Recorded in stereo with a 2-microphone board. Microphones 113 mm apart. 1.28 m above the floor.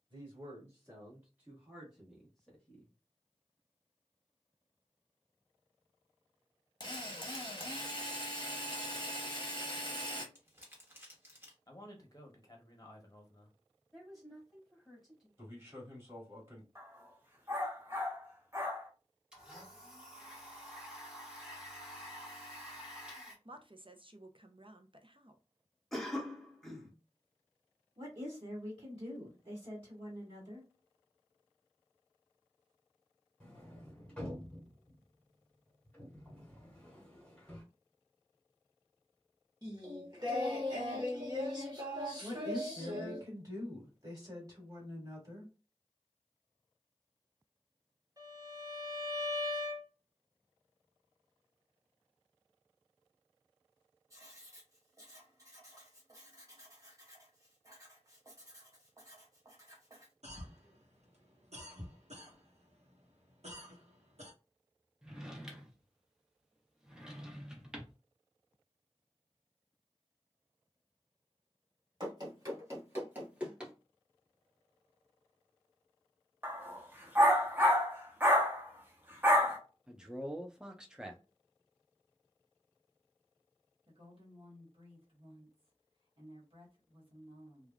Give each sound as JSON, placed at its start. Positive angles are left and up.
{"t": 0.1, "sound": "a man speaking", "side_deg": -40, "distance_m": 1.9}
{"t": 6.8, "sound": "a drill", "side_deg": 45, "distance_m": 0.9}
{"t": 10.3, "sound": "crumpling", "side_deg": -20, "distance_m": 1.1}
{"t": 11.7, "sound": "a man speaking", "side_deg": 30, "distance_m": 1.0}
{"t": 13.9, "sound": "a woman speaking", "side_deg": 0, "distance_m": 1.8}
{"t": 15.4, "sound": "a man speaking", "side_deg": -25, "distance_m": 1.9}
{"t": 16.8, "sound": "a dog barking", "side_deg": -25, "distance_m": 1.3}
{"t": 19.3, "sound": "a blender", "side_deg": -10, "distance_m": 1.4}
{"t": 23.4, "sound": "a woman speaking", "side_deg": -50, "distance_m": 0.5}
{"t": 25.9, "sound": "a cough", "side_deg": 0, "distance_m": 0.9}
{"t": 28.0, "sound": "a woman speaking", "side_deg": -50, "distance_m": 1.5}
{"t": 33.4, "sound": "a sliding door", "side_deg": 10, "distance_m": 1.8}
{"t": 39.6, "sound": "singing", "side_deg": -40, "distance_m": 1.1}
{"t": 42.2, "sound": "a woman speaking", "side_deg": -30, "distance_m": 1.9}
{"t": 48.2, "sound": "a violin", "side_deg": -30, "distance_m": 1.4}
{"t": 54.1, "sound": "writing", "side_deg": -30, "distance_m": 0.9}
{"t": 60.2, "sound": "a cough", "side_deg": -75, "distance_m": 0.9}
{"t": 65.0, "sound": "a drawer", "side_deg": -5, "distance_m": 0.7}
{"t": 72.0, "sound": "running footsteps", "side_deg": -40, "distance_m": 1.7}
{"t": 76.4, "sound": "a dog barking", "side_deg": -20, "distance_m": 0.7}
{"t": 79.9, "sound": "a man speaking", "side_deg": -5, "distance_m": 0.6}
{"t": 83.9, "sound": "a woman speaking", "side_deg": -50, "distance_m": 1.5}